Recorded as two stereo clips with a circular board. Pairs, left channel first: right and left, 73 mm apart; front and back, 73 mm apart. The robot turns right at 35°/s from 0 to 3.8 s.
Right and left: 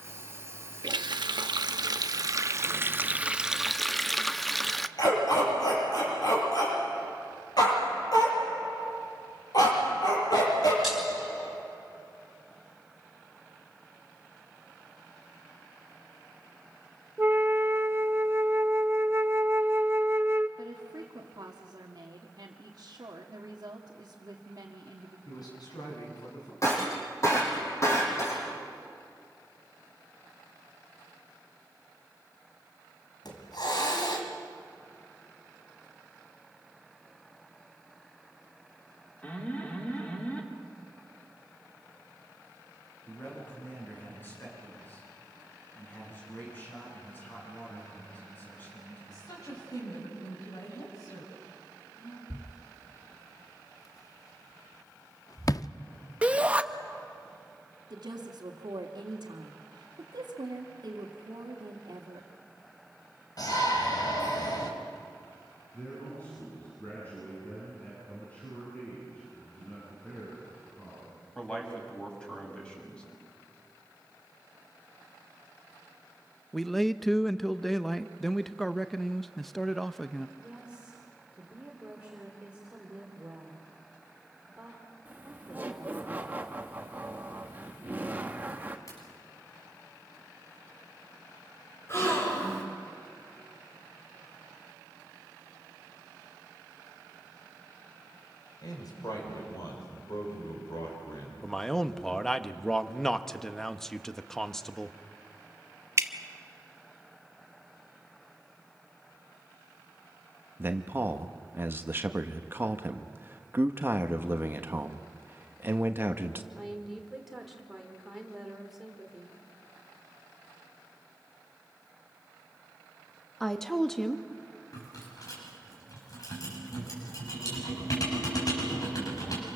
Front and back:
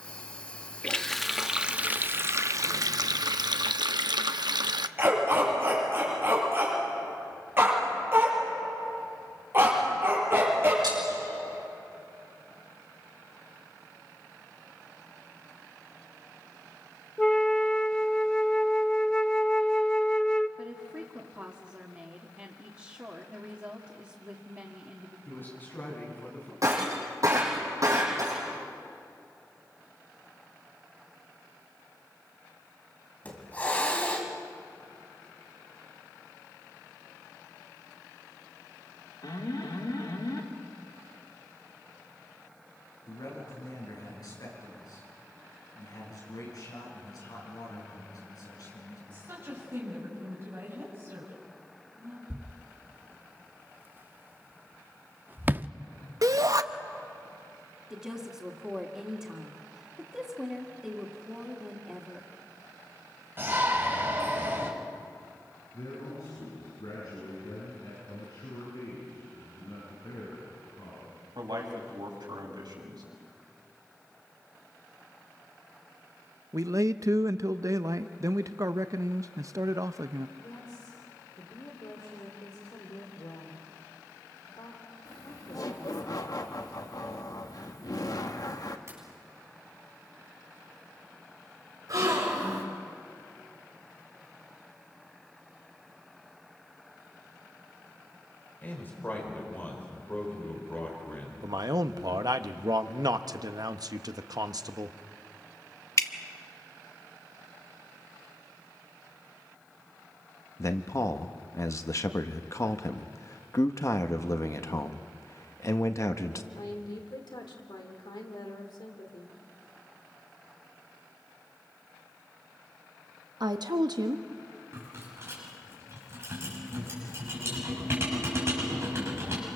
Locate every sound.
0.8 s a running tap: 75° left, 0.6 m; by 4.9 s straight behind, 0.6 m
5.0 s a dog barking: 120° right, 7.5 m
10.8 s breaking glass: 175° left, 6 m
17.2 s a flute: 70° left, 0.6 m
20.6 s a woman speaking: 120° left, 1.6 m
25.3 s a man speaking: 65° right, 8 m
26.6 s breaking glass: 140° right, 6.5 m
33.2 s a hiss: 70° right, 3.5 m
39.2 s an alarm: 20° right, 2.5 m
43.1 s a man speaking: 30° right, 10 m
49.1 s a woman speaking: 120° right, 7 m
52.3 s a thud: 120° right, 0.6 m
56.2 s a shout: 160° left, 1.1 m
57.9 s a woman speaking: 100° left, 2.0 m
63.4 s a shout: 120° right, 5.5 m
65.7 s a man speaking: 25° right, 9 m
71.3 s a man speaking: 170° right, 6 m
76.5 s a man speaking: straight behind, 0.6 m
80.4 s a woman speaking: 15° left, 3 m
85.0 s laughter: 25° left, 1.6 m
88.9 s a pop: 130° right, 9.5 m
91.9 s a gasp: 145° right, 7 m
98.6 s a man speaking: 65° right, 4.5 m
101.4 s a man speaking: 175° right, 1.0 m
106.0 s dripping: 40° left, 1.0 m
110.6 s a man speaking: 35° left, 1.1 m
116.5 s a woman speaking: straight ahead, 3 m
123.4 s a woman speaking: 175° right, 0.9 m
124.7 s a rattle: 130° right, 6 m